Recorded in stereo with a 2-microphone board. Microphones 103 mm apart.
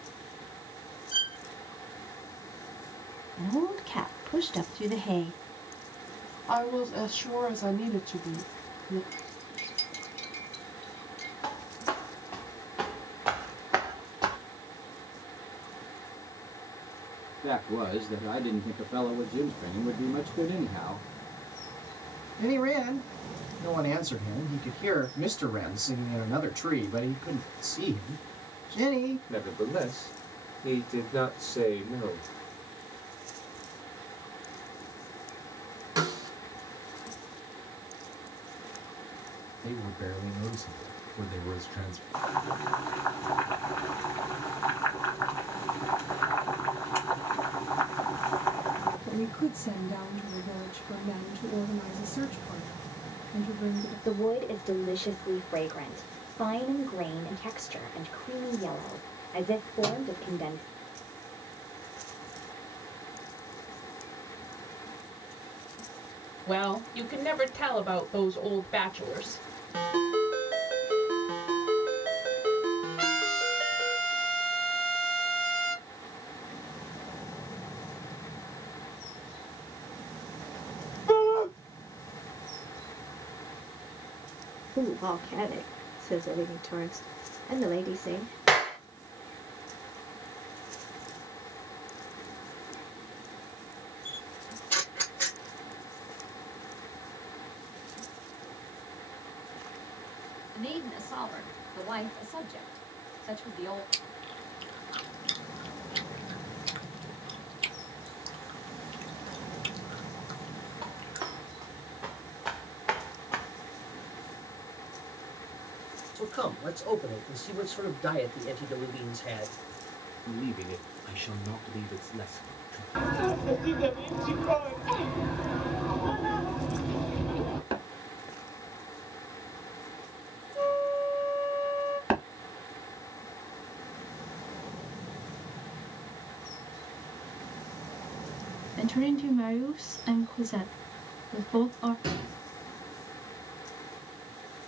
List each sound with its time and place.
1.1 s a violin: 60° right (ahead or behind), 0.6 m
3.4 s a woman speaking: 5° right (ahead or behind), 1.0 m
6.5 s a woman speaking: 15° left (ahead or behind), 1.3 m
9.1 s cutlery clinking: 25° left (ahead or behind), 2 m
11.4 s footsteps: 40° left (ahead or behind), 1.1 m; by 14.4 s 45° right (ahead or behind), 1.2 m
17.4 s a man speaking: 45° right (ahead or behind), 1.3 m
22.4 s a man speaking: 40° right (ahead or behind), 1.9 m
29.3 s a man speaking: 30° left (ahead or behind), 2 m
36.0 s a snare drum: 40° right (ahead or behind), 0.5 m
39.6 s a man speaking: 30° right (ahead or behind), 1.8 m
42.1 s boiling: 25° left (ahead or behind), 1.5 m
49.1 s a woman speaking: 20° left (ahead or behind), 1.9 m
54.0 s a woman speaking: 25° left (ahead or behind), 2 m
59.8 s a microwave: 25° left (ahead or behind), 1.8 m
66.5 s a woman speaking: 10° left (ahead or behind), 2.5 m
69.7 s a ringtone: 20° right (ahead or behind), 1.0 m
73.0 s a trumpet: 10° left (ahead or behind), 1.0 m
81.1 s a shout: 25° left (ahead or behind), 1.4 m
84.8 s a woman speaking: 30° right (ahead or behind), 1.1 m
88.5 s a clap: centre (ahead or behind), 1.7 m
94.0 s a camera shutter: 15° left (ahead or behind), 1.9 m
100.5 s a woman speaking: 10° right (ahead or behind), 1.6 m
103.9 s chewing: 60° right (ahead or behind), 0.5 m
110.8 s footsteps: 55° right (ahead or behind), 1.2 m; by 113.5 s 25° left (ahead or behind), 1.1 m
116.2 s a man speaking: 5° left (ahead or behind), 2.5 m
120.2 s a man speaking: 20° left (ahead or behind), 2 m
123.0 s laughter: centre (ahead or behind), 1.4 m
127.7 s tapping: 55° right (ahead or behind), 1.6 m
130.6 s a flute: 25° right (ahead or behind), 0.6 m
132.1 s tapping: 15° right (ahead or behind), 1.7 m
138.8 s a woman speaking: 5° right (ahead or behind), 1.1 m
142.0 s a gunshot: 50° right (ahead or behind), 0.9 m